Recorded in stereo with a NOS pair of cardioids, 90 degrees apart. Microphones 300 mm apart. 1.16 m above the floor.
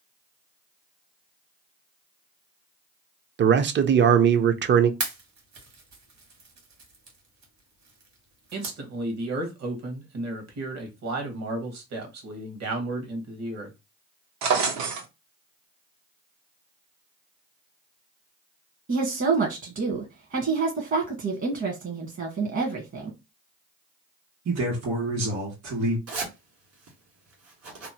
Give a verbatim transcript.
The rest of the army returning. Instantly the earth opened, and there appeared a flight of marble steps leading downward into the earth. He has so much to do, and he has the faculty of interesting himself in everything. He therefore resolved to leave.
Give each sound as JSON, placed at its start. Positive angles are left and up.
{"t": 3.4, "sound": "a man speaking", "azimuth_deg": -40, "distance_m": 0.5}
{"t": 5.0, "sound": "a pop", "azimuth_deg": -60, "distance_m": 1.4}
{"t": 8.5, "sound": "a man speaking", "azimuth_deg": -60, "distance_m": 1.2}
{"t": 14.4, "sound": "a drawer", "azimuth_deg": -70, "distance_m": 0.7}
{"t": 18.9, "sound": "a woman speaking", "azimuth_deg": -45, "distance_m": 1.0}
{"t": 24.4, "sound": "a man speaking", "azimuth_deg": -60, "distance_m": 1.5}
{"t": 26.1, "sound": "a zipper", "azimuth_deg": -60, "distance_m": 1.6}